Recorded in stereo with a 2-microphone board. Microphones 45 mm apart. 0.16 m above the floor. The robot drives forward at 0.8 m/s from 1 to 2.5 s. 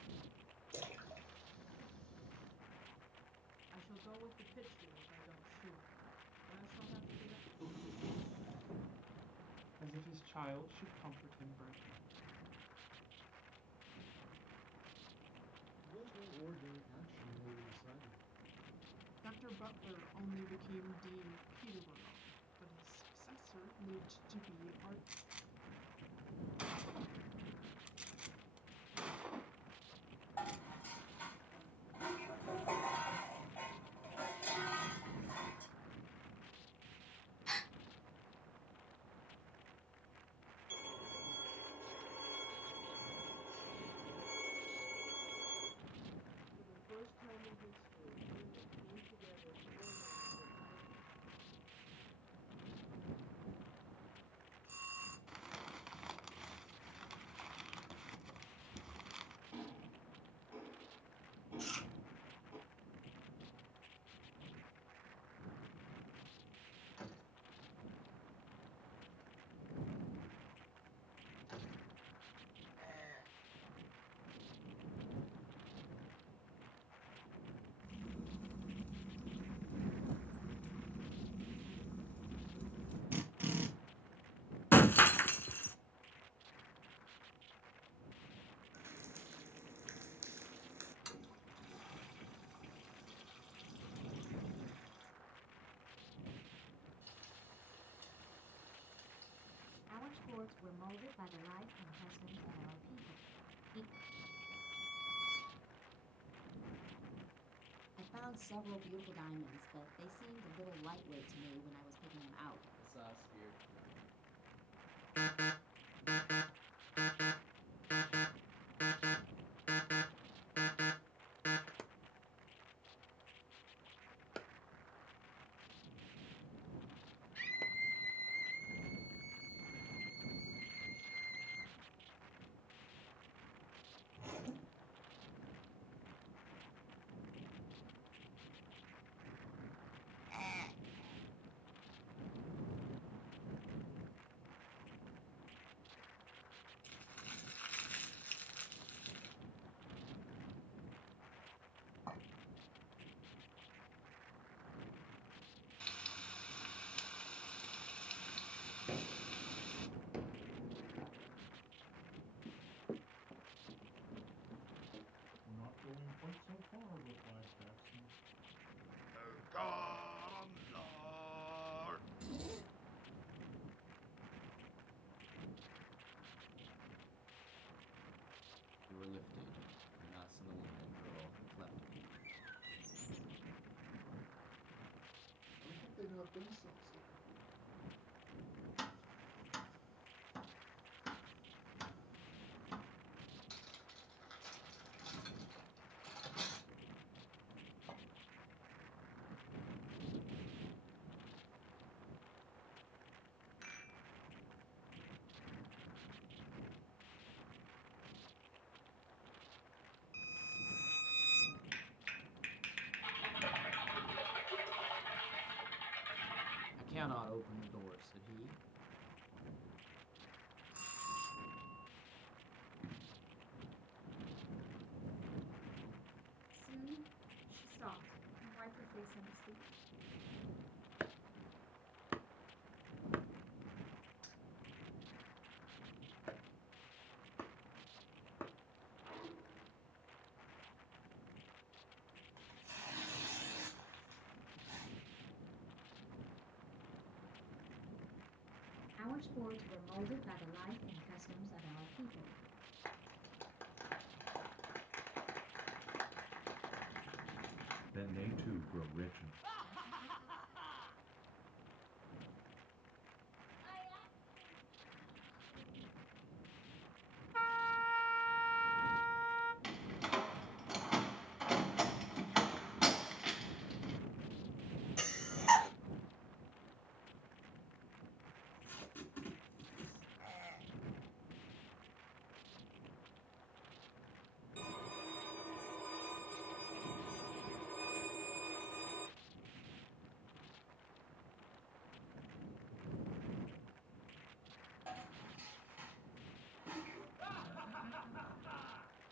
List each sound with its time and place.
0.7 s a splash: 60° right (ahead or behind), 2.5 m; by 2.9 s 75° right (ahead or behind), 2 m
3.7 s a woman speaking: centre (ahead or behind), 2 m
7.5 s a drawer: centre (ahead or behind), 1.6 m
9.8 s a woman speaking: 25° right (ahead or behind), 1.1 m
15.8 s a man speaking: centre (ahead or behind), 5 m
19.2 s a woman speaking: 10° left (ahead or behind), 1.1 m
25.1 s a gunshot: 25° right (ahead or behind), 0.6 m
30.4 s dishes clattering: 45° left (ahead or behind), 6 m
37.5 s a gasp: 15° left (ahead or behind), 1.0 m
40.7 s a violin: 50° right (ahead or behind), 3.5 m
46.6 s a woman speaking: 30° left (ahead or behind), 4 m
49.8 s a bell: 50° right (ahead or behind), 0.9 m
55.3 s crumpling: 10° right (ahead or behind), 0.6 m
59.5 s ticking: 50° right (ahead or behind), 3 m
61.6 s chewing: 5° left (ahead or behind), 1.9 m
67.0 s a door slam: 20° left (ahead or behind), 4.5 m
72.8 s a squeak: 45° right (ahead or behind), 2.5 m
77.8 s a crack: 35° left (ahead or behind), 1.8 m
83.1 s a drill: 50° right (ahead or behind), 1.9 m
84.7 s breaking glass: 50° left (ahead or behind), 0.5 m
88.7 s dripping: 70° right (ahead or behind), 0.6 m
91.0 s a toilet flushing: 10° right (ahead or behind), 1.6 m
97.0 s frying: 55° right (ahead or behind), 4.5 m
99.9 s a woman speaking: 25° right (ahead or behind), 1.4 m
103.9 s a violin: 25° right (ahead or behind), 4 m
108.0 s a woman speaking: 10° left (ahead or behind), 1.3 m
112.8 s a man speaking: 30° right (ahead or behind), 3 m
115.2 s an alarm: 40° left (ahead or behind), 2.5 m
121.8 s chopping: 10° left (ahead or behind), 0.7 m
127.3 s a scream: 40° left (ahead or behind), 5.5 m
134.1 s a zipper: 65° right (ahead or behind), 1.8 m
140.3 s a squeak: 10° left (ahead or behind), 0.6 m
146.8 s crumpling: 40° left (ahead or behind), 1.4 m
152.1 s a clink: 60° right (ahead or behind), 4.5 m
155.8 s frying: 25° left (ahead or behind), 0.6 m
158.9 s a gunshot: 20° right (ahead or behind), 1.3 m
162.4 s running footsteps: 60° left (ahead or behind), 0.5 m; by 165.3 s 5° left (ahead or behind), 4.5 m
165.4 s a man speaking: 65° right (ahead or behind), 3.5 m
169.2 s singing: 15° left (ahead or behind), 0.5 m
172.1 s a zipper: 25° right (ahead or behind), 0.9 m
178.9 s a man speaking: 25° right (ahead or behind), 1.3 m
182.1 s a bird: 65° right (ahead or behind), 1.6 m
185.6 s a man speaking: 10° right (ahead or behind), 4 m
188.8 s tapping: centre (ahead or behind), 0.8 m
193.5 s cutlery clinking: 20° left (ahead or behind), 3.5 m
197.9 s a clink: 60° left (ahead or behind), 3.5 m
203.6 s a rattle: 5° left (ahead or behind), 2.5 m
210.1 s a violin: 60° left (ahead or behind), 0.8 m
211.7 s a clap: 25° right (ahead or behind), 1.5 m
213.0 s typing on a keyboard: 60° left (ahead or behind), 3.5 m
216.8 s a man speaking: 5° left (ahead or behind), 1.2 m
220.7 s a bell: 35° right (ahead or behind), 1.5 m
222.8 s an explosion: 45° right (ahead or behind), 0.6 m
226.5 s a woman speaking: 40° right (ahead or behind), 2 m
231.0 s chopping: 45° right (ahead or behind), 0.5 m
234.2 s keys jangling: 35° left (ahead or behind), 6 m
236.3 s chopping: 55° left (ahead or behind), 1.7 m
239.1 s a clunk: 50° right (ahead or behind), 3.5 m
242.2 s tearing paper: 90° right, 2.5 m
249.0 s a woman speaking: 5° left (ahead or behind), 2.5 m
252.8 s a clap: 50° left (ahead or behind), 2.0 m
257.9 s a man speaking: 45° right (ahead or behind), 1.5 m
259.4 s laughter: 15° left (ahead or behind), 1.1 m
263.6 s a child speaking: 5° left (ahead or behind), 3.5 m
267.3 s a trumpet: 35° left (ahead or behind), 0.6 m
269.6 s a door slam: 5° right (ahead or behind), 0.7 m
275.0 s breathing: 20° left (ahead or behind), 1.3 m
278.4 s tape being pulled: 45° left (ahead or behind), 2.5 m
280.2 s a squeak: 70° right (ahead or behind), 2.5 m
284.6 s a violin: 30° left (ahead or behind), 3.5 m
294.9 s dishes clattering: 40° right (ahead or behind), 2.5 m
297.2 s laughter: 40° left (ahead or behind), 2.5 m